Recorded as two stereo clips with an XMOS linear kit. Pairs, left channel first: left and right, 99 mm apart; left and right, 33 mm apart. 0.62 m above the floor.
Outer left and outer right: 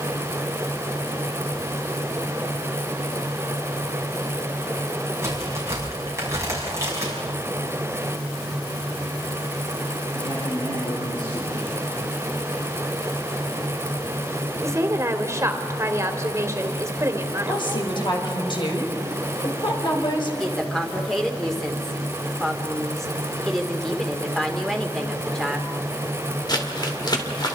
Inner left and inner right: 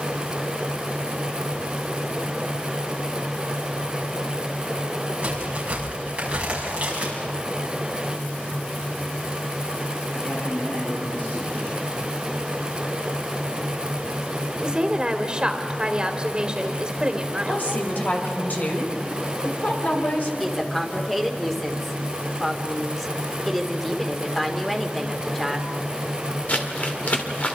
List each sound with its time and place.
5.2 s a crack: 30° right (ahead or behind), 6 m
10.1 s a man speaking: 65° left (ahead or behind), 8.5 m
14.6 s a woman speaking: 25° right (ahead or behind), 1.8 m
17.5 s a woman speaking: 50° left (ahead or behind), 3.5 m
20.4 s a woman speaking: 5° left (ahead or behind), 1.9 m
26.5 s crumpling: 40° left (ahead or behind), 2 m